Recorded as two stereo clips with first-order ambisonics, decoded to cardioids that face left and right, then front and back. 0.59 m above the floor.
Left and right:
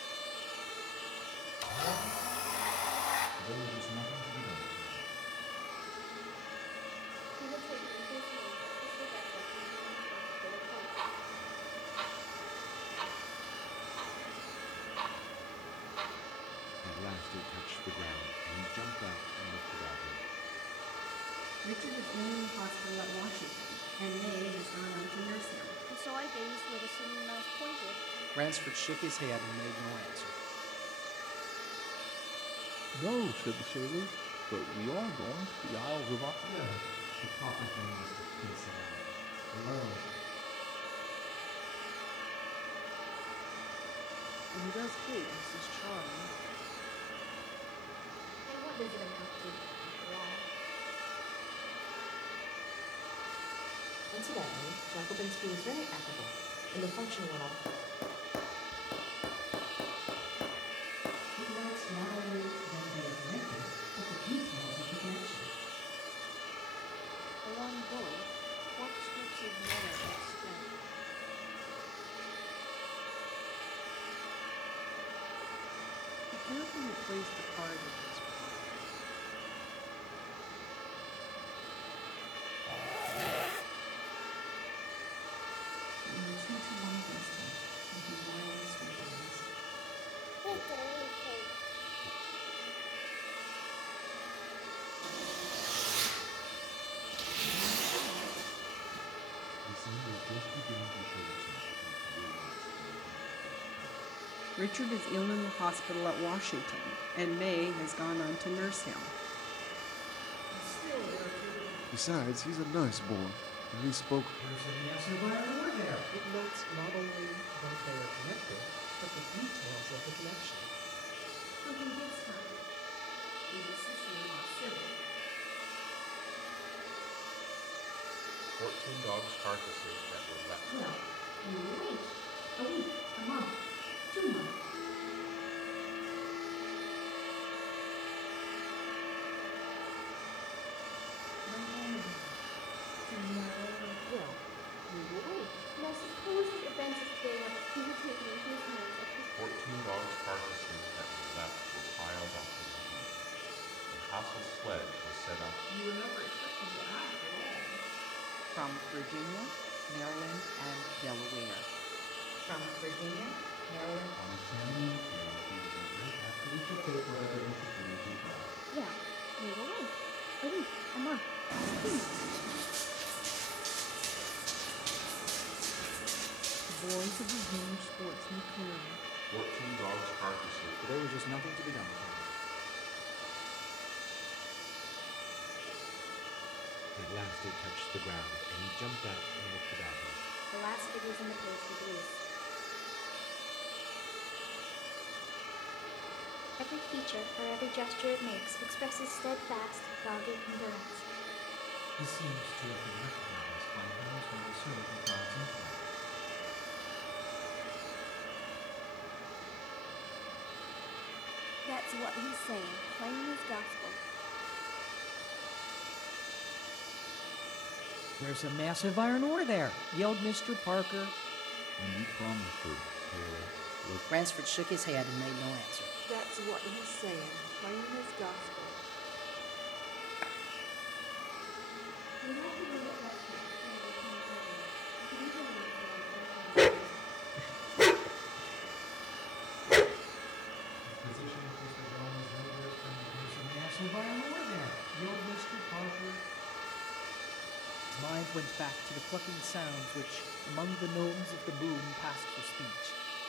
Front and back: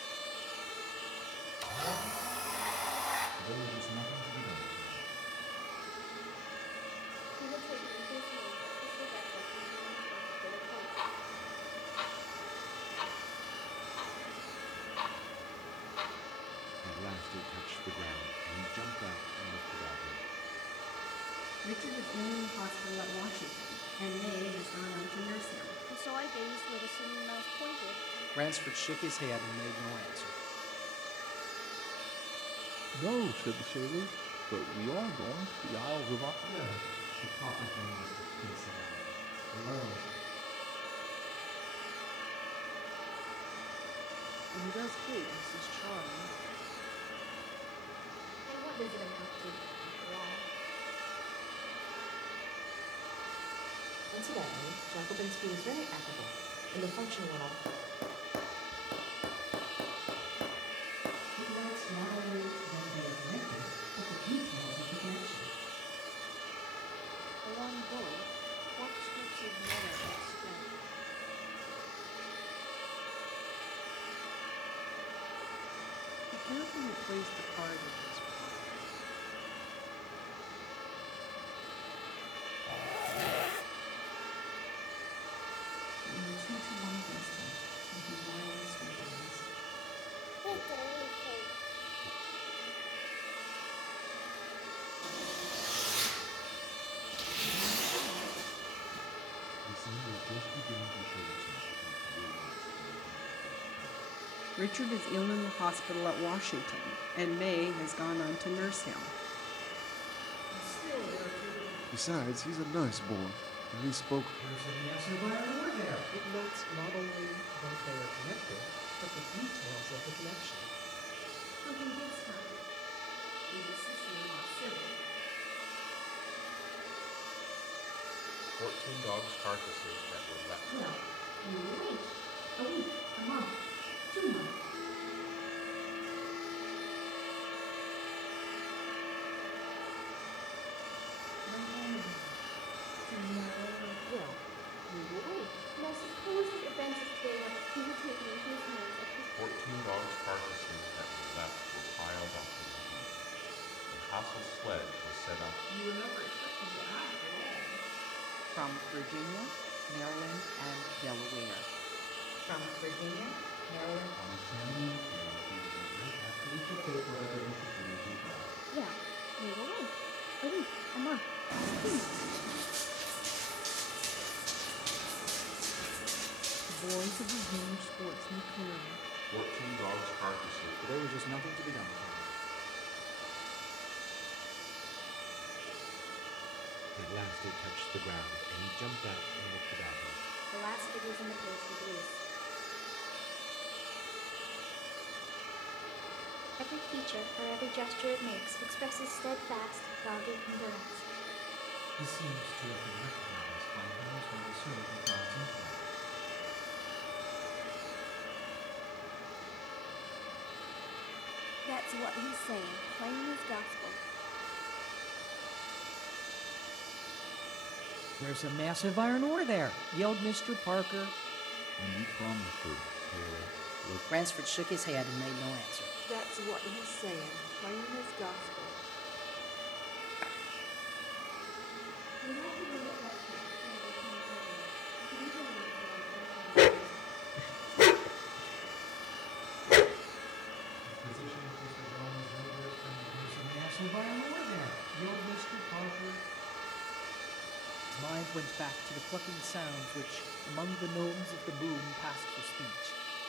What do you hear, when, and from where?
1.6 s a blender: 95° left, 3 m
3.4 s a man speaking: 175° right, 3.5 m
7.4 s a woman speaking: 35° right, 2.5 m
11.0 s ticking: 40° right, 3.5 m
16.8 s a man speaking: 120° left, 1.3 m
21.6 s a woman speaking: 60° right, 5 m
25.9 s a woman speaking: 15° right, 0.9 m
28.4 s a man speaking: 65° right, 0.9 m
32.9 s a man speaking: 165° right, 0.6 m
36.4 s a man speaking: 110° left, 6 m
44.5 s a woman speaking: 140° left, 0.8 m
48.5 s a woman speaking: 135° right, 2 m
54.1 s a woman speaking: 160° left, 2.5 m
57.6 s tapping: 155° left, 4.5 m
61.4 s a man speaking: 165° left, 5 m
67.5 s a woman speaking: 145° left, 1.3 m
69.6 s a splash: 130° left, 6.5 m
76.3 s a woman speaking: 5° left, 1.4 m
82.7 s a zipper: 5° left, 0.5 m
86.0 s a woman speaking: 80° right, 5 m
90.4 s a child speaking: 40° left, 1.4 m
95.0 s a zipper: 125° right, 7.5 m
99.6 s a man speaking: 85° right, 5 m
104.6 s a woman speaking: 20° left, 1.0 m
110.5 s a man speaking: 65° right, 6.5 m
111.9 s a man speaking: 85° left, 0.6 m
114.4 s a man speaking: 120° left, 9 m
116.1 s a man speaking: 110° right, 2.5 m
121.7 s a woman speaking: 140° left, 6 m
128.6 s a man speaking: 60° right, 2.5 m
130.7 s a woman speaking: 155° left, 8 m
134.7 s a flute: 45° left, 1.1 m
141.5 s a woman speaking: 160° left, 4 m
144.1 s a woman speaking: 120° right, 1.4 m
145.8 s a woman speaking: 140° left, 2.5 m
147.8 s a woman speaking: 130° right, 1.4 m
149.4 s a man speaking: 25° right, 3 m
155.7 s a woman speaking: 150° left, 7.5 m
158.6 s a woman speaking: 150° right, 1.0 m
162.5 s a woman speaking: 5° right, 3 m
164.2 s a man speaking: 80° left, 3.5 m
166.4 s a man speaking: 105° left, 7.5 m
168.7 s a woman speaking: straight ahead, 0.9 m
171.5 s running footsteps: 145° right, 8.5 m; by 177.7 s 120° right, 8.5 m
176.7 s a woman speaking: 15° right, 0.9 m
179.3 s a man speaking: 140° right, 7 m
180.8 s a man speaking: 130° left, 1.7 m
187.0 s a man speaking: 165° left, 1.5 m
190.5 s a woman speaking: 110° left, 1.8 m
196.6 s a woman speaking: 130° left, 1.6 m
202.0 s a man speaking: 135° left, 4.5 m
205.1 s a clink: 30° right, 1.1 m
211.7 s a woman speaking: 20° left, 1.0 m
218.2 s a man speaking: 140° left, 0.6 m
221.8 s a man speaking: 50° left, 1.0 m
224.1 s a man speaking: 105° right, 0.9 m
226.1 s a woman speaking: 80° right, 1.2 m
230.2 s a clap: 60° left, 2.5 m
232.2 s a woman speaking: 95° left, 9 m
236.6 s a dog barking: 5° left, 0.6 m
240.8 s a man speaking: 85° left, 8.5 m
243.1 s a man speaking: 165° left, 3.5 m
247.9 s a man speaking: 90° left, 0.7 m